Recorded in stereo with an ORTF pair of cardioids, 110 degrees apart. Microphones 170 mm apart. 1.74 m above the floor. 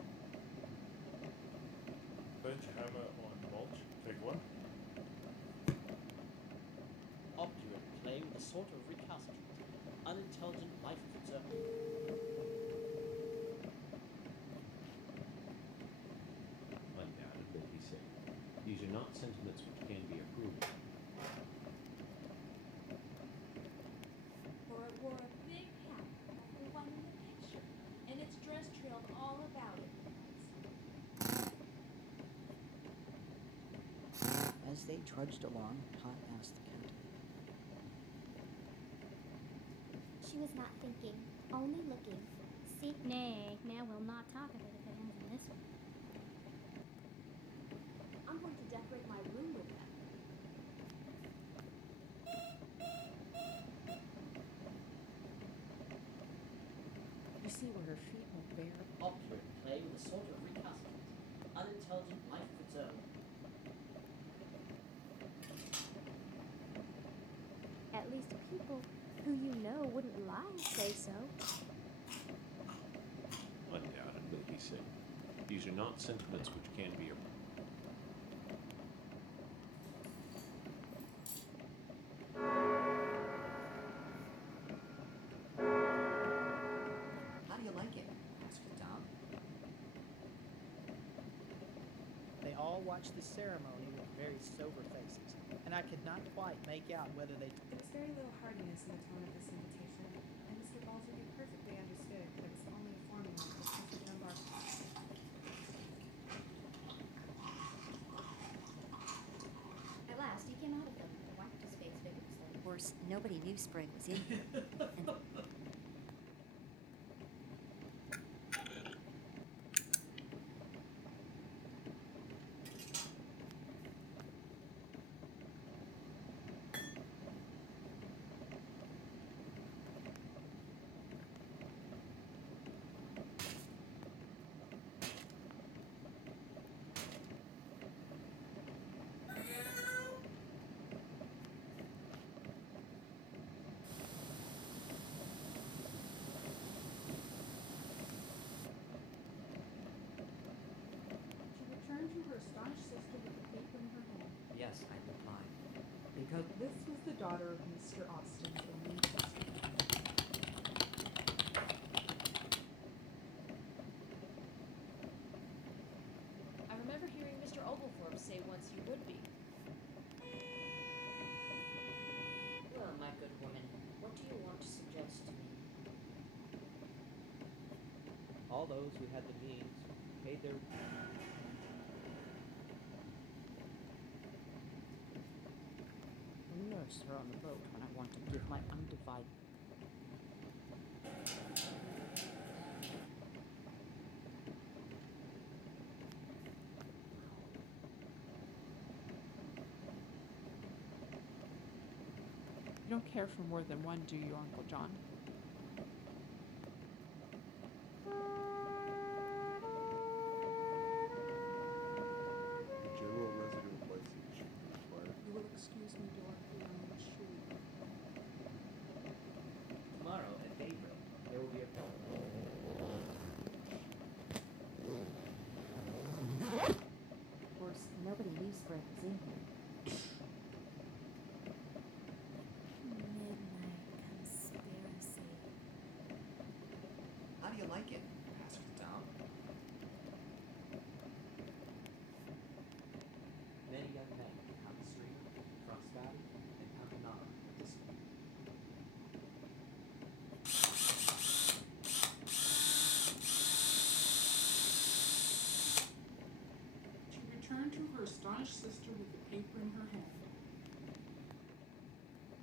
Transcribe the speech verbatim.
Sledgehammer on mulch. Take what? Optimum claim a sort of recalcitrant, unintelligent life of its own. Undoubtedly, he said. These are not sentiments which can be approved. For it wore a big hat, like the one in the picture, and its dress trailed all about it. As they trudged along, Tot asked the captain. She was not thinking, only looking. See? Nay, now we'll not talk of it if it ends in this one. I'm going to decorate my room with them. You see where her feet were bare? Awkward play with a sort of recalcitrant, unintelligent life of its own. At least people who you know wouldn't lie say so. Undoubtedly, he said. These are not sentiments which can be approved. How do you like it? Asked Tom. They all watched the ceremony with very sober faces, and I could not quite make out whether they... There was very little heartiness in the tone of this invitation, and Mister Balsworthy perfectly understood that it was only a formula for Mister Dunbar. At last, he came out of them and wiped his face vigorously. Of course, nobody knew Spring was in here. and her astonished sister with the paper in her hand. Yes, I replied. Because this was the daughter of Mister Austin from Winchester. I remember hearing Mister Oglethorpe say once you would be. Well, my good woman, what do you want to suggest to me? All those who had the means paid their... nurse her on the boat when I want to give my undivided... You don't care for more than one, do you, Uncle John? General resident license should be required. You will excuse me, Dorothy, I'm not sure. Tomorrow at daybreak, there will be a call. Of course, nobody knew Spring was in here. How do you like it? Asked Tom. Many young men come the street from Scotty and Campanella this week. She returned to her astonished sister with the paper in her hand.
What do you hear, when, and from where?
2.4 s hammering: 45° left, 1.4 m
7.4 s a man speaking: 45° left, 1.7 m
11.5 s a phone ringing: 20° left, 2 m
16.9 s a man speaking: 60° left, 1.3 m
20.6 s a clink: 55° right, 3.5 m
24.7 s a woman speaking: 35° left, 3 m
31.2 s a drill: 20° right, 0.6 m
34.6 s a man speaking: 35° right, 0.7 m
40.2 s a woman speaking: 40° right, 1.1 m
43.0 s a woman speaking: 10° right, 0.8 m
48.3 s a woman speaking: 35° right, 2 m
52.3 s an alarm clock: 45° right, 5 m
57.4 s a woman speaking: 55° left, 1.1 m
59.0 s a man speaking: 50° right, 3 m
65.4 s cutlery clinking: 10° right, 4 m
67.9 s a woman speaking: 15° right, 0.8 m
70.6 s chewing: 65° left, 2.5 m
73.7 s a man speaking: 70° right, 1.4 m
76.2 s keys jangling: 30° left, 4.5 m
82.3 s a bell: 5° left, 0.9 m
87.5 s a man speaking: 30° right, 3 m
92.4 s a man speaking: 40° right, 0.8 m
97.7 s a woman speaking: 50° left, 1.8 m
103.4 s chewing: 50° right, 4 m
110.1 s a woman speaking: 60° right, 3 m
112.6 s a woman speaking: 60° right, 0.6 m
114.1 s a giggle: 55° right, 3.5 m
118.1 s a camera shutter: 5° left, 0.5 m
122.7 s cutlery clinking: 50° right, 3.5 m
126.7 s cutlery clinking: 5° right, 3 m
133.4 s a rattle: 70° right, 0.7 m
139.3 s a cat meowing: 30° left, 4 m
143.8 s ticking: 30° right, 0.9 m
151.5 s a woman speaking: 30° left, 1.8 m
154.5 s a man speaking: 65° left, 1.7 m
156.5 s a woman speaking: straight ahead, 1.7 m
158.4 s typing on a keyboard: 30° left, 0.6 m
161.6 s a door slam: 45° right, 5 m
166.7 s a woman speaking: 40° left, 1.6 m
170.2 s a violin: 15° left, 1.2 m
172.7 s a woman speaking: 40° right, 4.5 m
178.5 s a man speaking: 40° right, 0.7 m
180.7 s knocking: 45° right, 4.5 m
186.5 s a woman speaking: 30° left, 0.9 m
188.3 s an explosion: 45° right, 5 m
191.0 s knocking: 10° right, 4 m
197.1 s an explosion: 45° right, 1.2 m
202.9 s a woman speaking: 35° left, 0.6 m
208.1 s a flute: 20° left, 1.2 m
212.8 s a man speaking: 45° right, 1.4 m
215.2 s a woman speaking: 25° right, 1.2 m
219.9 s a man speaking: 40° right, 1.7 m
221.8 s a zipper: 5° right, 0.7 m
227.6 s a woman speaking: 20° right, 0.8 m
229.9 s breathing: 50° right, 4.5 m
232.8 s whispering: 15° right, 1.2 m
237.4 s a man speaking: 50° right, 2.5 m
243.7 s a man speaking: 50° right, 1.7 m
250.4 s a drill: 45° left, 1.4 m
257.1 s a woman speaking: 45° right, 5 m